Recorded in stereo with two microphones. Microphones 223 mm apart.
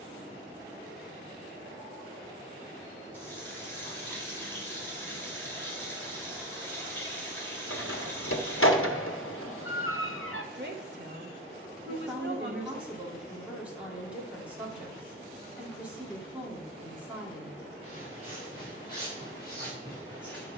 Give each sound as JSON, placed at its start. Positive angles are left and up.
{"t": 3.1, "sound": "a running tap", "side_deg": 10, "distance_m": 3.5}
{"t": 7.7, "sound": "a door slam", "side_deg": 65, "distance_m": 1.2}
{"t": 10.5, "sound": "a woman speaking", "side_deg": -55, "distance_m": 1.8}
{"t": 11.9, "sound": "a woman speaking", "side_deg": -5, "distance_m": 2.5}
{"t": 17.8, "sound": "footsteps", "side_deg": 25, "distance_m": 5.0}